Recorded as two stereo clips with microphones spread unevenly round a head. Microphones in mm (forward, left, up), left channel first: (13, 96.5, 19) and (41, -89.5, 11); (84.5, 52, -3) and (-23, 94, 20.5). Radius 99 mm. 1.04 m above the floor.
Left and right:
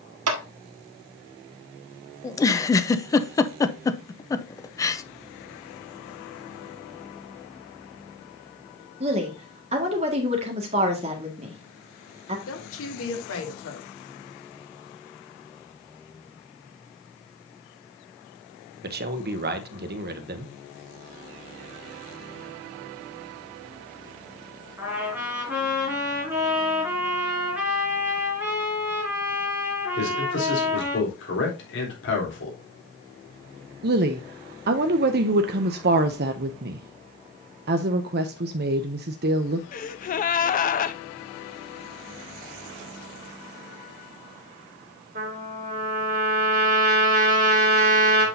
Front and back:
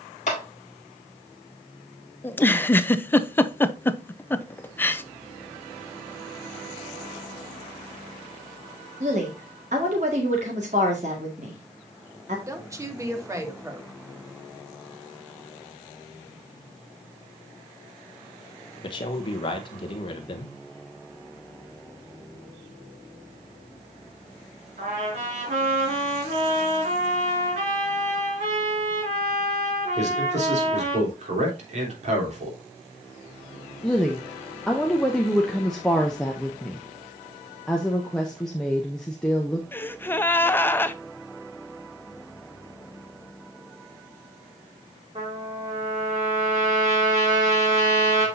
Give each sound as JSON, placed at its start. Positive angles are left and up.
{"t": 0.3, "sound": "a clap", "azimuth_deg": -80, "distance_m": 1.4}
{"t": 2.2, "sound": "a giggle", "azimuth_deg": 30, "distance_m": 0.6}
{"t": 9.0, "sound": "a woman speaking", "azimuth_deg": -145, "distance_m": 1.8}
{"t": 12.5, "sound": "a woman speaking", "azimuth_deg": 90, "distance_m": 2.0}
{"t": 18.8, "sound": "a man speaking", "azimuth_deg": -60, "distance_m": 1.0}
{"t": 24.8, "sound": "a trumpet", "azimuth_deg": -165, "distance_m": 3.0}
{"t": 30.0, "sound": "a man speaking", "azimuth_deg": 135, "distance_m": 3.5}
{"t": 33.8, "sound": "a woman speaking", "azimuth_deg": -100, "distance_m": 0.5}
{"t": 39.7, "sound": "a gasp", "azimuth_deg": 50, "distance_m": 0.8}
{"t": 45.1, "sound": "a trumpet", "azimuth_deg": -135, "distance_m": 3.0}